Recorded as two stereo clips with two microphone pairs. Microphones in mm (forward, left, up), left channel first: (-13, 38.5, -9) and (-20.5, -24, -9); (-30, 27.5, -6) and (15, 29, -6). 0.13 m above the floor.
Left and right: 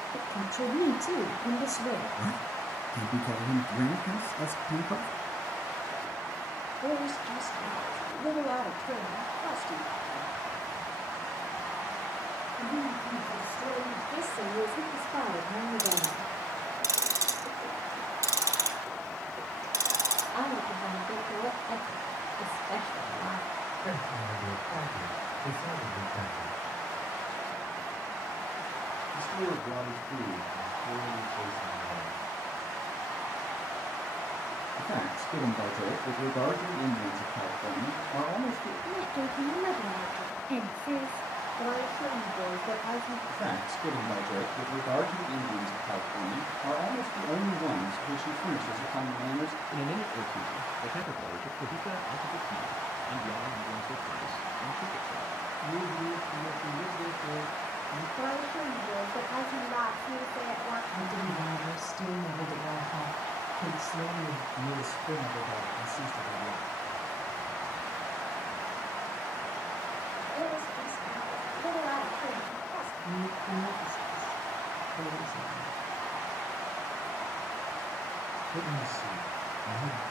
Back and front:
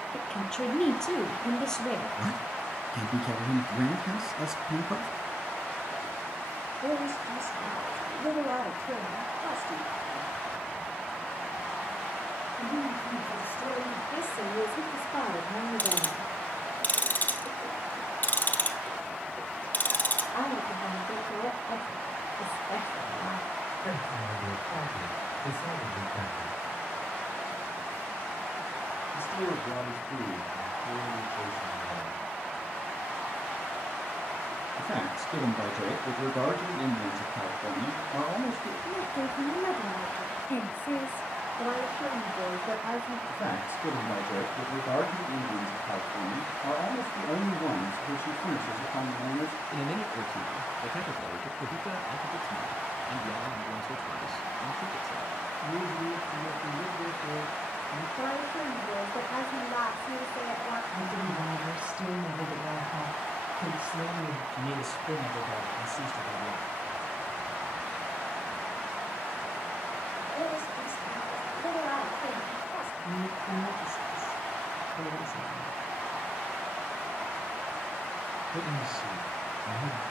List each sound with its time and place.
0.1 s a woman speaking: 105° left, 2.5 m
2.2 s a man speaking: 70° left, 1.9 m
6.8 s a woman speaking: 5° right, 3.5 m
12.6 s a man speaking: 140° left, 8 m
14.1 s a woman speaking: 140° right, 4 m
15.8 s ticking: 130° right, 1.9 m
20.3 s a woman speaking: 160° left, 6 m
23.8 s a man speaking: 150° left, 8.5 m
29.1 s a man speaking: 150° left, 7 m
34.8 s a man speaking: 85° left, 3.5 m
38.9 s a woman speaking: 165° right, 1.8 m
41.6 s a woman speaking: 65° left, 4 m
43.3 s a man speaking: straight behind, 6 m
49.7 s a man speaking: 120° left, 1.3 m
55.6 s a man speaking: 130° left, 2.5 m
58.2 s a woman speaking: 160° left, 4 m
60.9 s a woman speaking: 65° left, 5 m
64.5 s a man speaking: 100° left, 4 m
70.3 s a woman speaking: 145° left, 8 m
73.0 s a woman speaking: 165° right, 4 m
78.5 s a man speaking: 70° right, 2 m